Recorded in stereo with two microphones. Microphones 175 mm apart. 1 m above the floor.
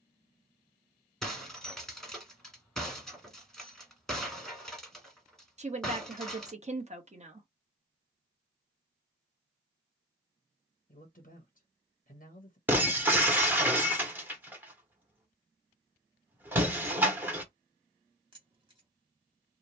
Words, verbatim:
She went back to her gypsy kinfolk, you know. He looked about, and now that the...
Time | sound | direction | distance
1.2 | breaking glass | centre (ahead or behind) | 1.3 m
5.6 | a woman speaking | 40° right (ahead or behind) | 0.9 m
10.9 | a man speaking | 55° left (ahead or behind) | 0.8 m
12.7 | breaking glass | 10° right (ahead or behind) | 0.8 m
18.3 | keys jangling | 25° right (ahead or behind) | 1.2 m